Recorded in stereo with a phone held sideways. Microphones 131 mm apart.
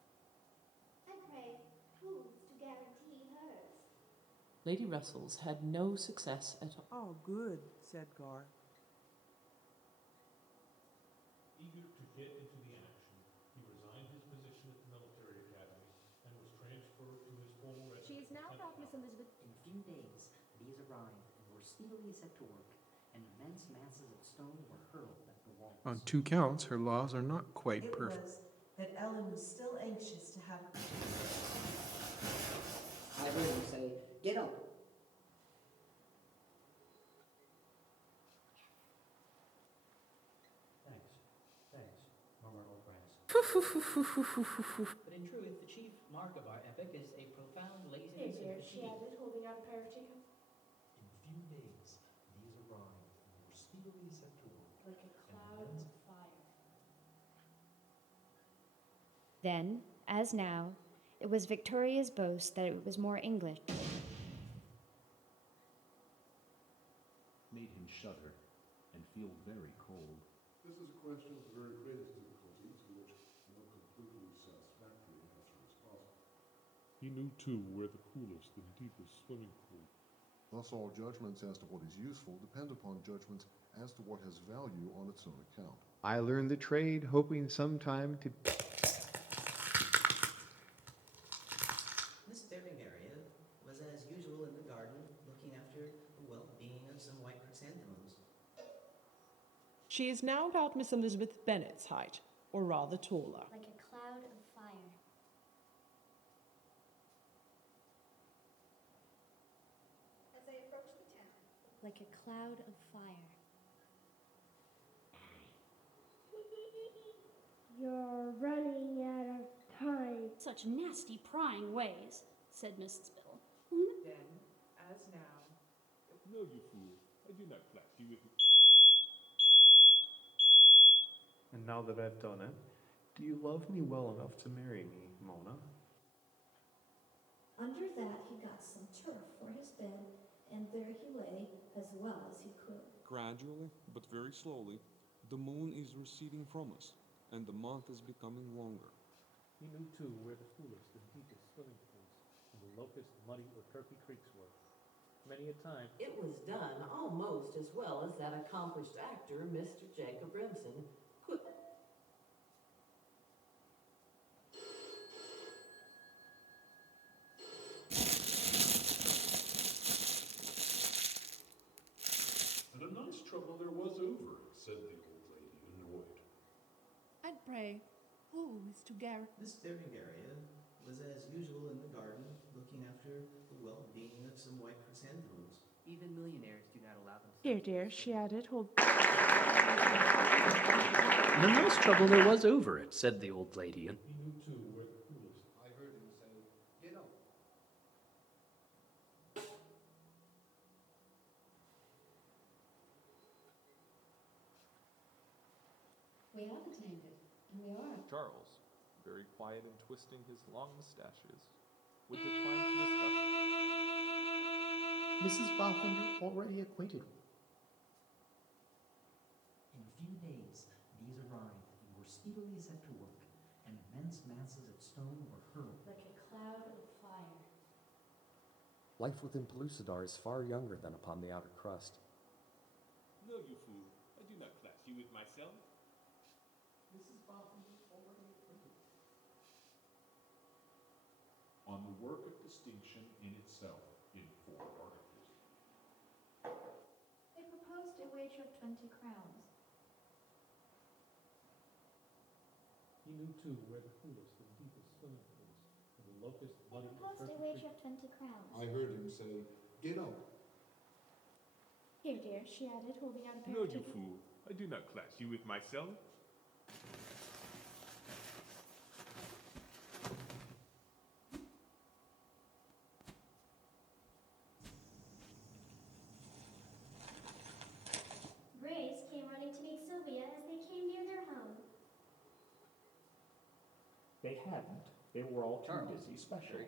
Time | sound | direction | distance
1.1 | a woman speaking | 65° right (ahead or behind) | 3.5 m
4.7 | a woman speaking | 35° right (ahead or behind) | 1.1 m
6.9 | a woman speaking | 20° left (ahead or behind) | 0.8 m
11.6 | a man speaking | 30° left (ahead or behind) | 5.5 m
18.0 | a woman speaking | 15° left (ahead or behind) | 1.4 m
19.4 | a man speaking | 10° left (ahead or behind) | 3 m
25.9 | a man speaking | centre (ahead or behind) | 0.6 m
27.8 | a woman speaking | 20° left (ahead or behind) | 9 m
30.7 | crumpling | 30° right (ahead or behind) | 6 m
33.2 | a man speaking | 50° right (ahead or behind) | 3 m
38.5 | whispering | 80° right | 2 m
40.8 | a man speaking | 40° left (ahead or behind) | 4 m
43.3 | laughter | 5° right (ahead or behind) | 0.6 m
45.1 | a man speaking | 85° left | 3 m
48.2 | a woman speaking | 20° right (ahead or behind) | 4.5 m
51.0 | a man speaking | 70° left (ahead or behind) | 4 m
54.8 | a woman speaking | 30° left (ahead or behind) | 6.5 m
59.4 | a woman speaking | 60° right (ahead or behind) | 0.6 m
63.7 | an explosion | 60° right (ahead or behind) | 2 m
67.5 | a man speaking | 45° left (ahead or behind) | 1.1 m
70.6 | a man speaking | 20° left (ahead or behind) | 8.5 m
77.0 | a man speaking | 60° left (ahead or behind) | 0.6 m
80.5 | a man speaking | 30° right (ahead or behind) | 1.0 m
86.0 | a man speaking | 10° left (ahead or behind) | 0.5 m
88.5 | tearing paper | 15° right (ahead or behind) | 1.3 m
92.3 | a man speaking | 5° right (ahead or behind) | 4.5 m
98.6 | a cowbell | 5° right (ahead or behind) | 9.5 m
99.9 | a woman speaking | 65° right (ahead or behind) | 0.5 m
103.5 | a woman speaking | 5° right (ahead or behind) | 3 m
110.3 | a woman speaking | 65° left (ahead or behind) | 7.5 m
111.8 | a woman speaking | 85° left | 1.0 m
115.1 | a child speaking | 10° left (ahead or behind) | 1.3 m
120.4 | a woman speaking | 50° right (ahead or behind) | 1.0 m
124.0 | a woman speaking | 10° right (ahead or behind) | 4 m
126.2 | a man speaking | 60° left (ahead or behind) | 0.9 m
128.4 | a fire alarm | 60° right (ahead or behind) | 5 m
131.5 | a man speaking | 15° left (ahead or behind) | 1.5 m
137.6 | a woman speaking | 55° left (ahead or behind) | 5 m
143.1 | a man speaking | 50° right (ahead or behind) | 0.6 m
149.6 | a man speaking | 25° left (ahead or behind) | 1.0 m
156.0 | a woman speaking | 85° right | 3.5 m
161.4 | a bell | 80° left | 5.5 m
164.5 | a phone ringing | 40° right (ahead or behind) | 9.5 m
167.9 | crumpling | 50° right (ahead or behind) | 0.7 m
172.7 | a man speaking | 80° left | 4 m
177.2 | a woman speaking | 70° right (ahead or behind) | 0.5 m
179.4 | a man speaking | 20° right (ahead or behind) | 8 m
185.8 | a man speaking | 15° right (ahead or behind) | 1.9 m
187.4 | a woman speaking | 10° left (ahead or behind) | 0.6 m
188.8 | a clap | 10° left (ahead or behind) | 0.8 m
191.3 | a man speaking | 5° right (ahead or behind) | 0.7 m
194.1 | a man speaking | 80° left | 3.5 m
195.6 | a man speaking | 10° right (ahead or behind) | 5 m
199.4 | a snare drum | 80° right | 3.5 m
206.3 | a woman speaking | 70° left (ahead or behind) | 3 m
208.1 | a man speaking | 35° right (ahead or behind) | 0.9 m
212.1 | a violin | 50° left (ahead or behind) | 0.6 m
215.2 | a man speaking | 35° left (ahead or behind) | 1.2 m
219.7 | a man speaking | 5° left (ahead or behind) | 8 m
225.8 | a woman speaking | 5° left (ahead or behind) | 8.5 m
229.0 | a man speaking | 35° left (ahead or behind) | 0.8 m
233.2 | a man speaking | 55° left (ahead or behind) | 1.4 m
236.9 | a man speaking | 20° right (ahead or behind) | 6.5 m
241.7 | a man speaking | 50° left (ahead or behind) | 2.5 m
244.6 | a clink | 20° right (ahead or behind) | 4.5 m
247.3 | a woman speaking | 5° right (ahead or behind) | 9 m
253.1 | a man speaking | 35° right (ahead or behind) | 1.5 m
256.7 | a woman speaking | 45° left (ahead or behind) | 2.0 m
258.5 | a man speaking | 85° left | 3.5 m
262.0 | a woman speaking | 65° left (ahead or behind) | 2.0 m
263.5 | a man speaking | 10° left (ahead or behind) | 1.0 m
266.7 | crumpling | 5° left (ahead or behind) | 1.3 m
269.6 | a whoosh | centre (ahead or behind) | 0.7 m
274.6 | crumpling | 55° right (ahead or behind) | 2 m
278.5 | a woman speaking | 25° right (ahead or behind) | 8 m
284.2 | a man speaking | 60° left (ahead or behind) | 1.8 m
285.6 | a man speaking | 35° right (ahead or behind) | 2.0 m